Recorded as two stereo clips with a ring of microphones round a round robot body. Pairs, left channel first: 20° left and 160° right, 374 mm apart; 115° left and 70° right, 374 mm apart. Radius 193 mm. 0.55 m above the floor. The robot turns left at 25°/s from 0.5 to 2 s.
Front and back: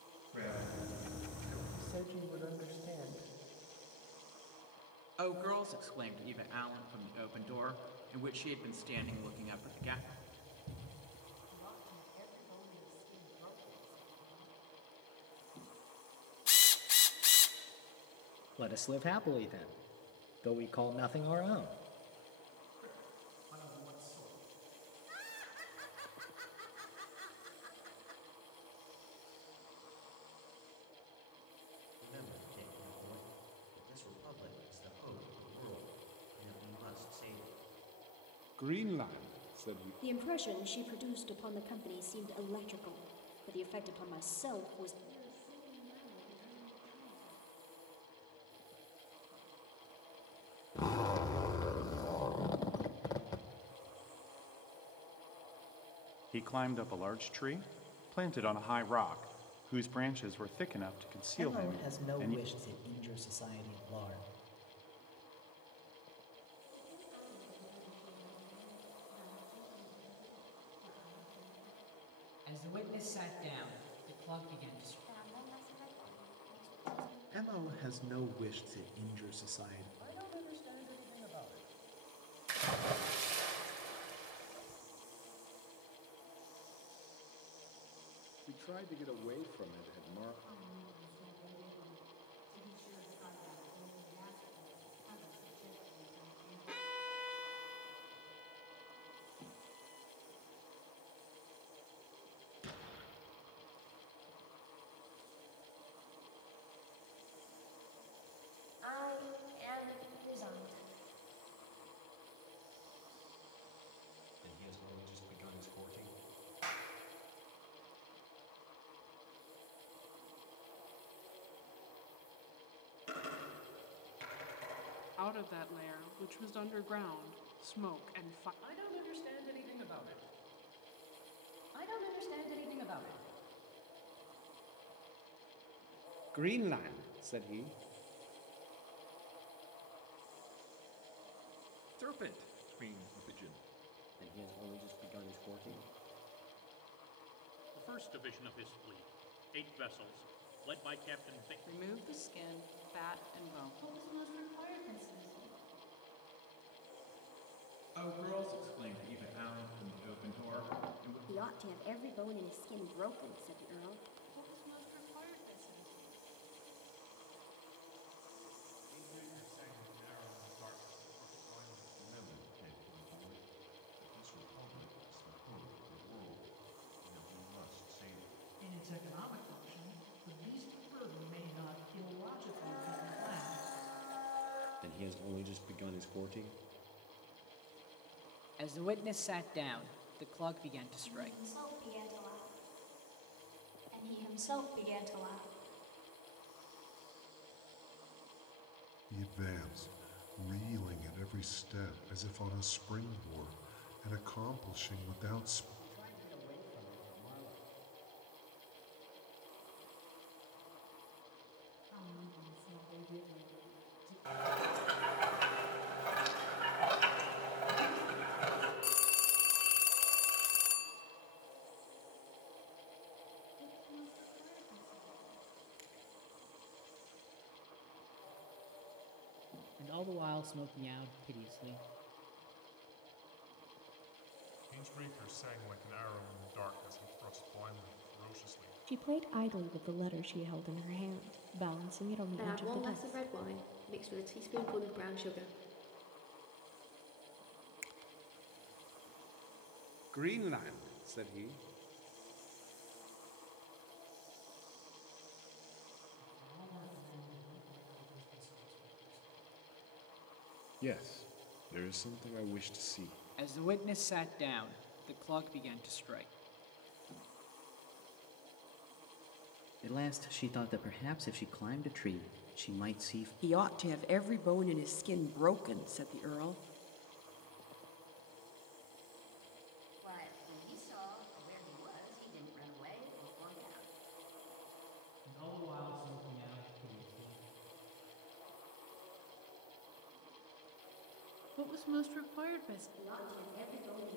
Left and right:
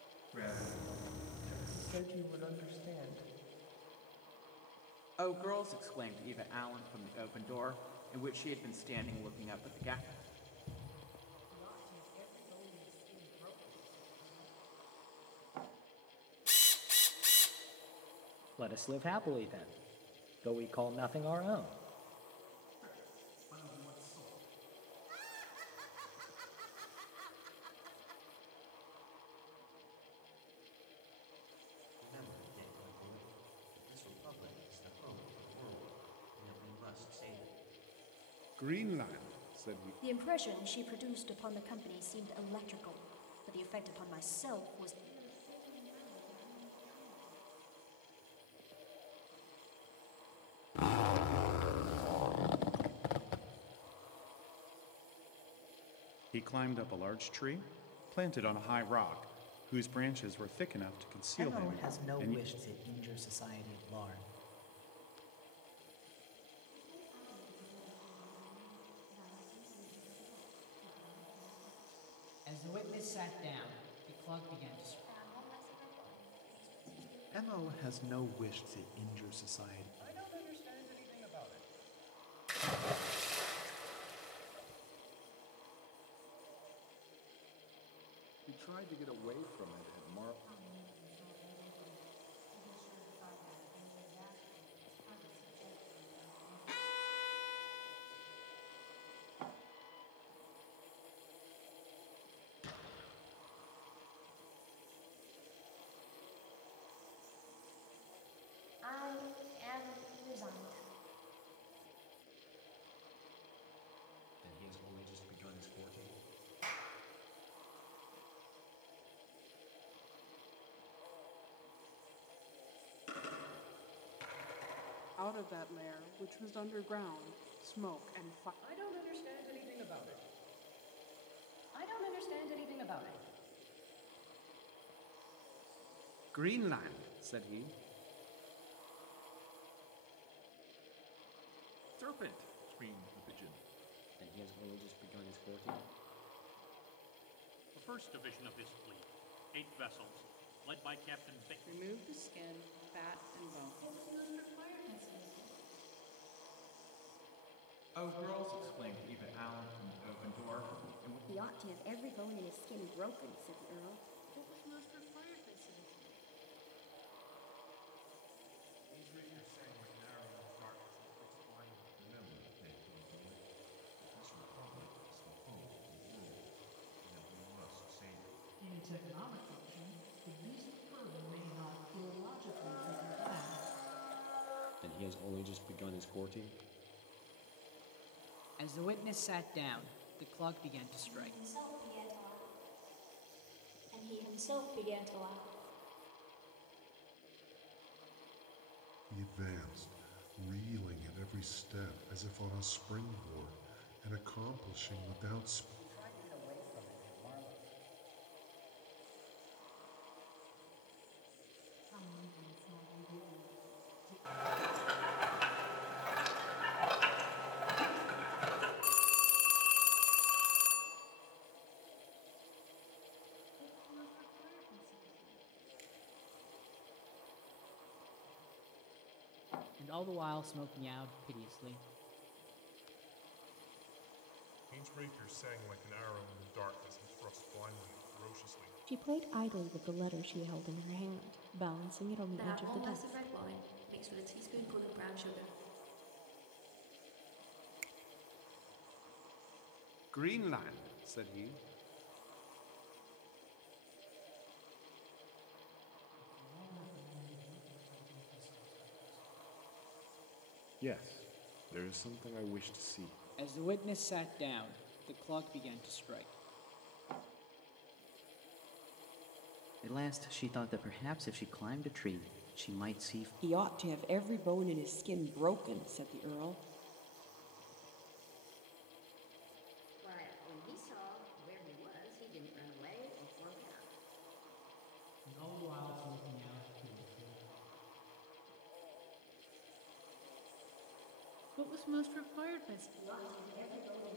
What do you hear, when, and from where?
0.3 s a man speaking: straight behind, 8.5 m; by 1.6 s 155° left, 8.5 m
1.7 s a woman speaking: 125° left, 4 m; by 3.3 s 120° left, 4 m
5.2 s a woman speaking: 170° right, 1.4 m
9.0 s footsteps: 140° right, 6.5 m; by 10.8 s 145° right, 5.5 m
11.5 s a woman speaking: 165° left, 3.5 m
16.5 s a drill: 45° left, 1.1 m
18.6 s a man speaking: 15° left, 0.6 m
22.8 s a man speaking: 165° right, 5 m
25.1 s laughter: 100° right, 3 m
32.0 s a man speaking: 110° right, 3 m
38.6 s a man speaking: 100° right, 0.6 m
40.0 s a woman speaking: 95° left, 1.7 m
45.0 s a woman speaking: 125° right, 9 m
50.8 s a zipper: 105° left, 0.8 m
56.3 s a man speaking: 105° left, 0.7 m
61.4 s a man speaking: 95° left, 2.0 m
66.7 s a woman speaking: 145° right, 6.5 m
72.5 s a man speaking: 150° left, 3.5 m
75.1 s a woman speaking: 85° left, 4.5 m
77.3 s a man speaking: 150° left, 1.3 m
80.0 s a woman speaking: 80° right, 2.5 m
82.5 s a splash: 155° right, 1.7 m
88.5 s a man speaking: 80° left, 1.0 m
90.4 s a woman speaking: 110° right, 7 m
96.7 s a violin: 115° left, 0.8 m
102.6 s an explosion: 145° left, 3 m
108.8 s a woman speaking: 155° right, 4.5 m
114.4 s a man speaking: 165° left, 3.5 m
116.6 s a clap: 140° right, 3 m
123.1 s typing on a keyboard: 165° left, 10 m
125.2 s a woman speaking: 35° left, 0.9 m
128.6 s a woman speaking: 130° right, 3 m
131.7 s a woman speaking: 120° left, 4 m
136.3 s a man speaking: 100° right, 0.7 m
142.0 s a man speaking: 110° right, 0.9 m
144.2 s a man speaking: 125° left, 1.1 m
147.8 s a man speaking: 70° left, 1.1 m
151.7 s a woman speaking: 10° right, 1.0 m
153.8 s a woman speaking: 120° right, 5 m
157.9 s a woman speaking: 130° left, 5 m
161.3 s a woman speaking: 65° left, 1.2 m
164.3 s a woman speaking: 170° left, 1.6 m
168.9 s a man speaking: 100° left, 4 m
172.0 s a man speaking: 130° right, 3.5 m
178.6 s a man speaking: 145° right, 5.5 m
182.5 s a blender: 75° left, 3 m
184.8 s a man speaking: 165° left, 0.9 m
188.6 s a man speaking: 115° left, 0.9 m
191.0 s a woman speaking: 105° right, 5.5 m
193.9 s a woman speaking: 140° right, 2 m
199.1 s a man speaking: 20° right, 1.1 m
205.8 s a man speaking: 95° left, 4 m
211.9 s a woman speaking: 155° left, 7 m
214.2 s dishes clattering: 155° right, 3 m
218.8 s a phone ringing: 60° left, 1.9 m
223.6 s a woman speaking: 100° left, 3.5 m
225.8 s a finger snap: 135° right, 4.5 m
229.8 s a man speaking: 155° right, 0.6 m
234.7 s a man speaking: 70° left, 2 m
238.9 s a woman speaking: 115° right, 0.6 m
242.4 s a woman speaking: 65° right, 2 m
247.8 s a finger snap: 75° right, 0.7 m
250.1 s a man speaking: 145° left, 0.9 m
256.2 s a man speaking: 170° right, 6.5 m
260.8 s a man speaking: 35° left, 0.7 m
263.4 s a man speaking: 40° left, 0.8 m
269.8 s a man speaking: 25° left, 0.7 m
273.4 s a woman speaking: 5° right, 0.7 m
280.0 s a woman speaking: 175° left, 2 m
285.2 s a man speaking: 155° left, 5.5 m
291.6 s a woman speaking: 115° right, 1.1 m
293.0 s a woman speaking: 115° right, 9.5 m